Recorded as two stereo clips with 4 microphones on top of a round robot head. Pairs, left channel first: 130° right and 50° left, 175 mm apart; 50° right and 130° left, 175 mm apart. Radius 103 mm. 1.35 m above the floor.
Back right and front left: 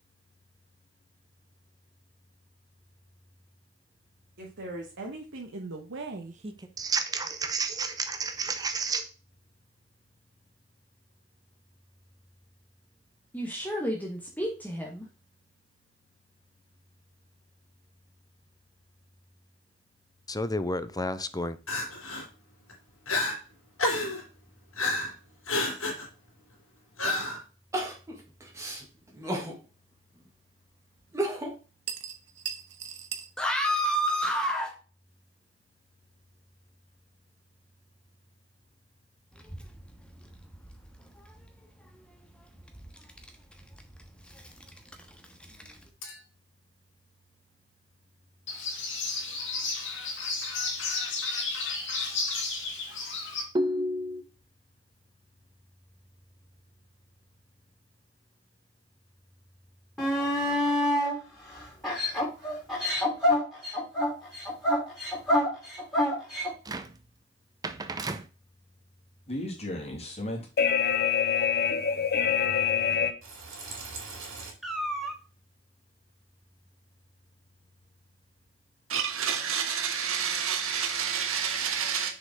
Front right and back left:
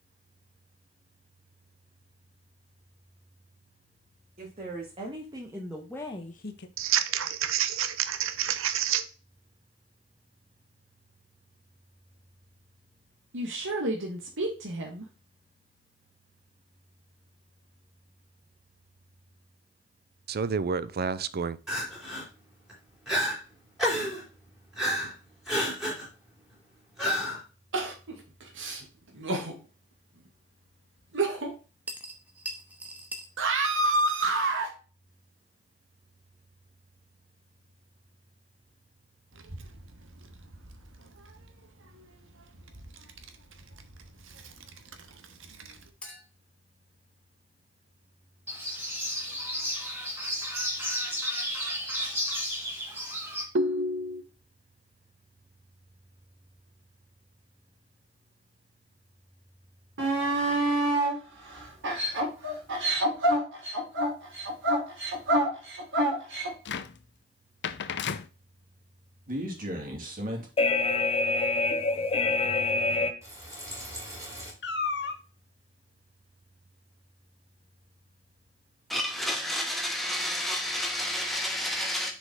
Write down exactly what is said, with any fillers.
If there is anything in the way, he can... You surely didn't speak to him. So they were at last going... No. No. These journeys cement...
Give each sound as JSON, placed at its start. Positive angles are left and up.
{"t": 4.4, "sound": "a woman speaking", "azimuth_deg": 80, "distance_m": 2.5}
{"t": 6.8, "sound": "scissors", "azimuth_deg": 120, "distance_m": 0.6}
{"t": 13.3, "sound": "a woman speaking", "azimuth_deg": 145, "distance_m": 1.5}
{"t": 20.3, "sound": "a man speaking", "azimuth_deg": 160, "distance_m": 0.6}
{"t": 21.7, "sound": "crying", "azimuth_deg": -140, "distance_m": 3.5}
{"t": 27.7, "sound": "crying", "azimuth_deg": 125, "distance_m": 2.0}
{"t": 31.9, "sound": "a dropped coin", "azimuth_deg": 50, "distance_m": 0.9}
{"t": 33.4, "sound": "a scream", "azimuth_deg": 145, "distance_m": 1.7}
{"t": 39.3, "sound": "a child speaking", "azimuth_deg": 145, "distance_m": 1.2}
{"t": 46.0, "sound": "a clink", "azimuth_deg": -135, "distance_m": 2.5}
{"t": 48.5, "sound": "a bird", "azimuth_deg": -150, "distance_m": 2.5}
{"t": 53.5, "sound": "a ringtone", "azimuth_deg": 115, "distance_m": 0.7}
{"t": 60.0, "sound": "a shout", "azimuth_deg": 145, "distance_m": 3.5}
{"t": 66.7, "sound": "a cupboard door", "azimuth_deg": -20, "distance_m": 0.6}
{"t": 69.3, "sound": "a man speaking", "azimuth_deg": 175, "distance_m": 3.0}
{"t": 70.6, "sound": "an alarm", "azimuth_deg": -105, "distance_m": 1.0}
{"t": 73.2, "sound": "frying", "azimuth_deg": 60, "distance_m": 4.0}
{"t": 74.6, "sound": "a cat meowing", "azimuth_deg": -40, "distance_m": 1.0}
{"t": 78.9, "sound": "a blender", "azimuth_deg": 40, "distance_m": 1.1}